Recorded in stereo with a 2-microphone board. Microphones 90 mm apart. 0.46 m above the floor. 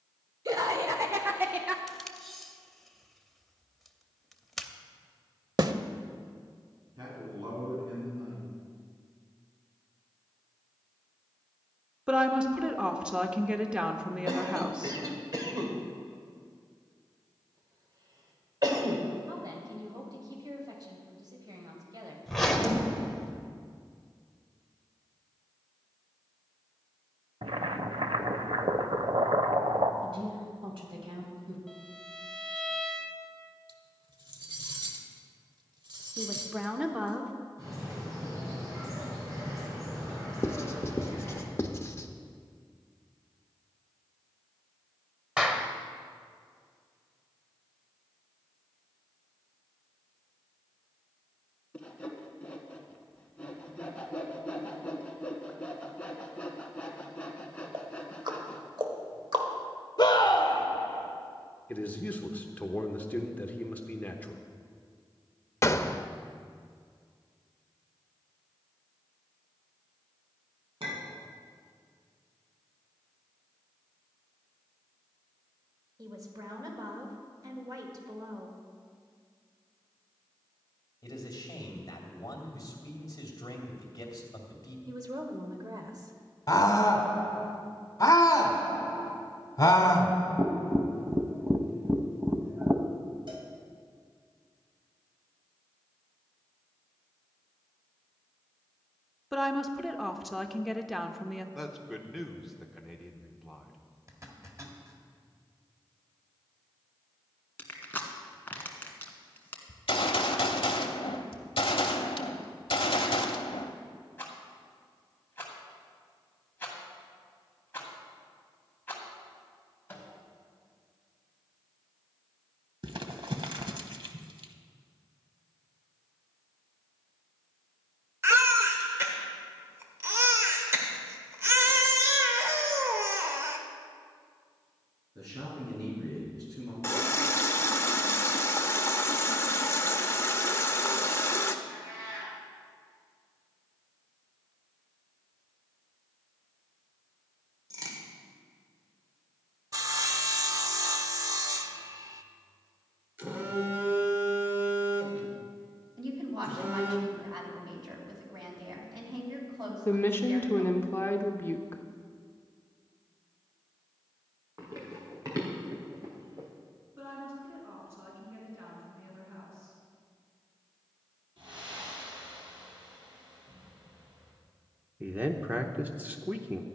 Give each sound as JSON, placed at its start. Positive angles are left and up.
{"t": 0.5, "sound": "laughter", "side_deg": -45, "distance_m": 1.1}
{"t": 1.9, "sound": "tape being pulled", "side_deg": 5, "distance_m": 0.7}
{"t": 5.6, "sound": "a snare drum", "side_deg": -50, "distance_m": 0.6}
{"t": 7.0, "sound": "a man speaking", "side_deg": -55, "distance_m": 3.5}
{"t": 12.1, "sound": "a woman speaking", "side_deg": -10, "distance_m": 0.9}
{"t": 14.3, "sound": "a cough", "side_deg": -45, "distance_m": 2.0}
{"t": 19.3, "sound": "a woman speaking", "side_deg": -50, "distance_m": 2.5}
{"t": 22.3, "sound": "a zipper", "side_deg": 5, "distance_m": 1.6}
{"t": 27.4, "sound": "boiling", "side_deg": -80, "distance_m": 0.6}
{"t": 30.0, "sound": "a woman speaking", "side_deg": -70, "distance_m": 3.0}
{"t": 31.7, "sound": "a violin", "side_deg": 10, "distance_m": 0.7}
{"t": 33.7, "sound": "cutlery clinking", "side_deg": -60, "distance_m": 1.0}
{"t": 36.2, "sound": "a woman speaking", "side_deg": -10, "distance_m": 0.8}
{"t": 37.6, "sound": "a bird", "side_deg": -40, "distance_m": 4.5}
{"t": 40.4, "sound": "writing", "side_deg": 30, "distance_m": 0.8}
{"t": 45.4, "sound": "a clap", "side_deg": -10, "distance_m": 1.3}
{"t": 51.7, "sound": "sawing", "side_deg": 15, "distance_m": 1.7}
{"t": 57.7, "sound": "ticking", "side_deg": -60, "distance_m": 1.4}
{"t": 60.0, "sound": "a scream", "side_deg": 55, "distance_m": 1.5}
{"t": 61.7, "sound": "a man speaking", "side_deg": 20, "distance_m": 1.0}
{"t": 65.6, "sound": "a gunshot", "side_deg": 35, "distance_m": 0.6}
{"t": 70.8, "sound": "a clink", "side_deg": -80, "distance_m": 2.5}
{"t": 76.0, "sound": "a woman speaking", "side_deg": -45, "distance_m": 1.9}
{"t": 81.0, "sound": "a man speaking", "side_deg": 45, "distance_m": 2.5}
{"t": 84.9, "sound": "a woman speaking", "side_deg": -45, "distance_m": 1.4}
{"t": 86.5, "sound": "a scream", "side_deg": 45, "distance_m": 1.6}
{"t": 90.4, "sound": "tapping", "side_deg": -25, "distance_m": 0.7}
{"t": 93.3, "sound": "a cowbell", "side_deg": -65, "distance_m": 2.0}
{"t": 99.3, "sound": "a woman speaking", "side_deg": 0, "distance_m": 0.7}
{"t": 101.5, "sound": "a man speaking", "side_deg": -5, "distance_m": 1.1}
{"t": 104.1, "sound": "a zipper", "side_deg": -35, "distance_m": 1.7}
{"t": 107.6, "sound": "crushing", "side_deg": 20, "distance_m": 1.4}
{"t": 109.7, "sound": "a gunshot", "side_deg": 80, "distance_m": 0.9}
{"t": 114.2, "sound": "a rattle", "side_deg": 20, "distance_m": 2.5}
{"t": 119.9, "sound": "a microwave", "side_deg": 20, "distance_m": 2.5}
{"t": 122.8, "sound": "crumpling", "side_deg": -70, "distance_m": 0.9}
{"t": 128.2, "sound": "a baby crying", "side_deg": -30, "distance_m": 1.1}
{"t": 135.2, "sound": "a man speaking", "side_deg": -45, "distance_m": 5.0}
{"t": 136.8, "sound": "a running tap", "side_deg": 30, "distance_m": 0.7}
{"t": 141.7, "sound": "a cat meowing", "side_deg": -40, "distance_m": 5.0}
{"t": 147.7, "sound": "a crack", "side_deg": -45, "distance_m": 1.8}
{"t": 149.7, "sound": "sawing", "side_deg": -40, "distance_m": 0.7}
{"t": 153.2, "sound": "a phone buzzing", "side_deg": -25, "distance_m": 1.4}
{"t": 156.0, "sound": "a woman speaking", "side_deg": -50, "distance_m": 3.0}
{"t": 159.8, "sound": "a woman speaking", "side_deg": 25, "distance_m": 0.8}
{"t": 164.6, "sound": "running footsteps", "side_deg": -40, "distance_m": 4.5}
{"t": 167.0, "sound": "a woman speaking", "side_deg": -30, "distance_m": 5.0}
{"t": 171.4, "sound": "breathing", "side_deg": -60, "distance_m": 4.0}
{"t": 175.0, "sound": "a man speaking", "side_deg": -20, "distance_m": 0.8}